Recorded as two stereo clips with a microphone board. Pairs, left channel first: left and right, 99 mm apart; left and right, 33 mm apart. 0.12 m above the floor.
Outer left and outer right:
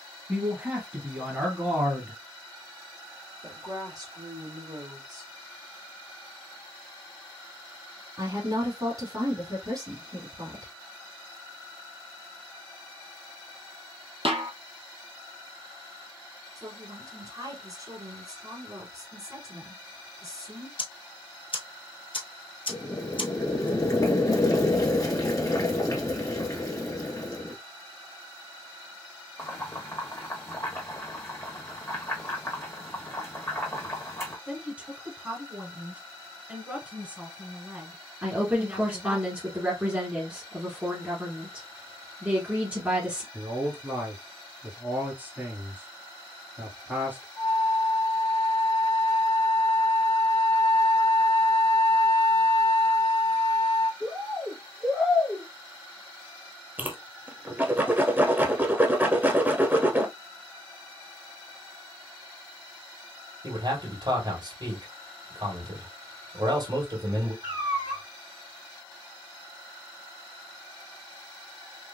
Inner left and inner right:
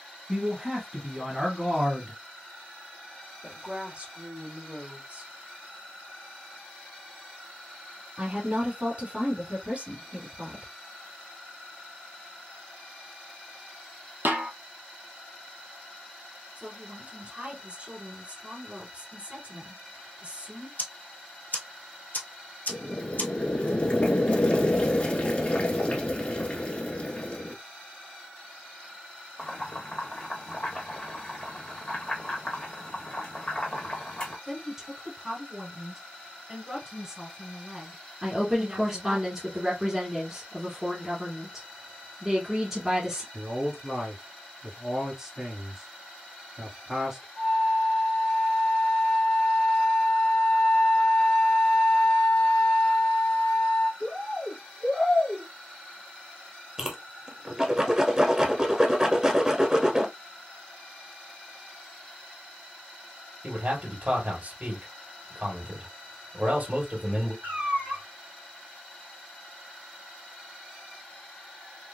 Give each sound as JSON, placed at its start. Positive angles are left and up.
{"t": 0.3, "sound": "a man speaking", "side_deg": -10, "distance_m": 1.9}
{"t": 3.4, "sound": "a woman speaking", "side_deg": -40, "distance_m": 2.5}
{"t": 8.2, "sound": "a woman speaking", "side_deg": -40, "distance_m": 2.5}
{"t": 14.2, "sound": "a snare drum", "side_deg": -75, "distance_m": 0.7}
{"t": 16.6, "sound": "a woman speaking", "side_deg": -45, "distance_m": 2.5}
{"t": 20.8, "sound": "ticking", "side_deg": 60, "distance_m": 0.9}
{"t": 22.7, "sound": "boiling", "side_deg": 35, "distance_m": 1.0}
{"t": 29.4, "sound": "boiling", "side_deg": 30, "distance_m": 1.3}
{"t": 34.5, "sound": "a woman speaking", "side_deg": -15, "distance_m": 1.2}
{"t": 38.2, "sound": "a woman speaking", "side_deg": -15, "distance_m": 1.5}
{"t": 43.3, "sound": "a man speaking", "side_deg": -15, "distance_m": 1.6}
{"t": 47.4, "sound": "a flute", "side_deg": 45, "distance_m": 0.8}
{"t": 54.0, "sound": "a bird", "side_deg": 0, "distance_m": 1.5}
{"t": 56.8, "sound": "a whoosh", "side_deg": -20, "distance_m": 0.8}
{"t": 63.4, "sound": "a man speaking", "side_deg": -45, "distance_m": 2.5}
{"t": 67.4, "sound": "a cat meowing", "side_deg": -45, "distance_m": 2.5}